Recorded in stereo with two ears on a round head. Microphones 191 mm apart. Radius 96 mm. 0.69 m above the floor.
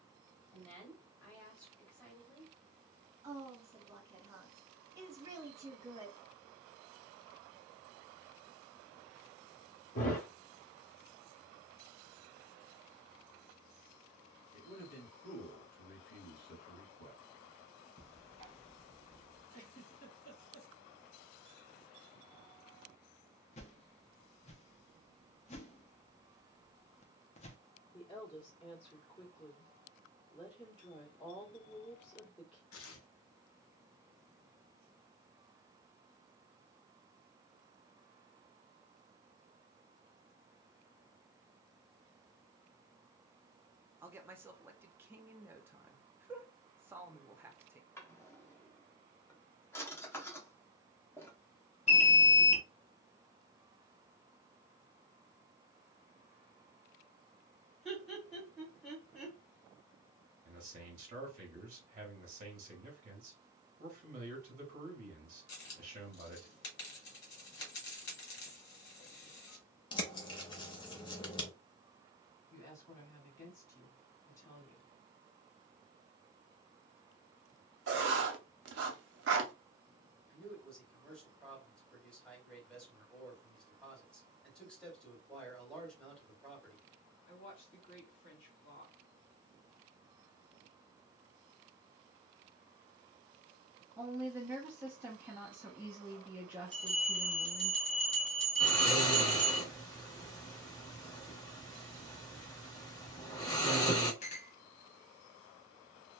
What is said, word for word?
And then? I asked excitedly. Oh, said Blockhead Hawk, it is really too good. It would have been cruel to refuse such a request. The eldest answered quickly, let him drive all the wolves of the kingdom. I'll get myself elected king in no time. Solomon will have to take me. And the same star figures, having the same significance, were familiar to the Peruvians, as shown by the You ask what I have against you, I tell you. I knew it was a commercial problem to produce high-grade Bessemer ore from these deposits, and took steps to acquire a large amount of the property. I watched the great French clock. Only the nervous system cannot so easily be adjusted to the new.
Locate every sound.
0.5 s a woman speaking: 5° left (ahead or behind), 1.7 m
3.2 s a woman speaking: 15° right (ahead or behind), 1.2 m
9.9 s a thud: 35° left (ahead or behind), 1.0 m
14.5 s a man speaking: 40° left (ahead or behind), 1.4 m
18.0 s ticking: 30° left (ahead or behind), 0.8 m
19.5 s a giggle: 45° left (ahead or behind), 1.1 m
23.6 s a whoosh: 35° left (ahead or behind), 0.6 m
27.9 s a woman speaking: 25° left (ahead or behind), 1.6 m
32.7 s tearing paper: 75° left (ahead or behind), 0.6 m
44.0 s a woman speaking: 10° right (ahead or behind), 0.6 m
48.0 s a drawer: 10° left (ahead or behind), 0.7 m
51.9 s an alarm: 35° left (ahead or behind), 0.7 m
57.9 s laughter: 5° right (ahead or behind), 1.5 m
60.5 s a man speaking: 45° right (ahead or behind), 1.1 m
65.5 s a dropped coin: 65° left (ahead or behind), 1.3 m
69.9 s a bird: 25° left (ahead or behind), 0.6 m
72.5 s a woman speaking: 15° left (ahead or behind), 1.7 m
77.9 s writing: 60° right (ahead or behind), 0.7 m
80.3 s a man speaking: 5° left (ahead or behind), 1.6 m
87.3 s a woman speaking: 50° left (ahead or behind), 1.5 m
94.0 s a woman speaking: 10° right (ahead or behind), 0.7 m
96.7 s a bell: 5° left (ahead or behind), 1.3 m
98.6 s snoring: 15° left (ahead or behind), 1.0 m
104.2 s a clink: 35° left (ahead or behind), 0.6 m